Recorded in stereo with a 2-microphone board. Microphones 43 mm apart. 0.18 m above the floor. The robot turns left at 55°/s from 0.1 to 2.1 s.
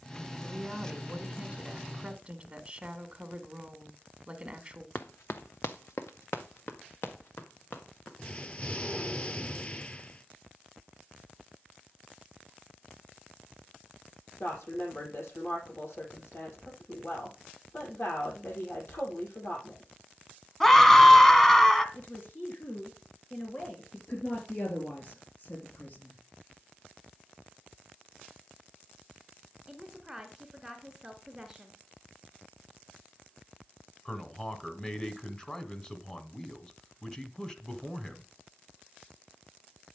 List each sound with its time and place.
0.4 s a woman speaking: 30° right, 1.2 m; by 4.8 s 125° right, 1.2 m
5.0 s running footsteps: 60° left (ahead or behind), 0.9 m; by 8.1 s 55° left (ahead or behind), 3 m
8.2 s an explosion: 35° left (ahead or behind), 0.6 m
14.4 s a woman speaking: 60° left (ahead or behind), 7 m
20.6 s a scream: 15° left (ahead or behind), 1.3 m
21.9 s a woman speaking: 50° left (ahead or behind), 3 m
23.9 s a woman speaking: 40° left (ahead or behind), 3.5 m
29.7 s a woman speaking: 10° right (ahead or behind), 1.6 m
34.0 s a man speaking: 20° left (ahead or behind), 1.4 m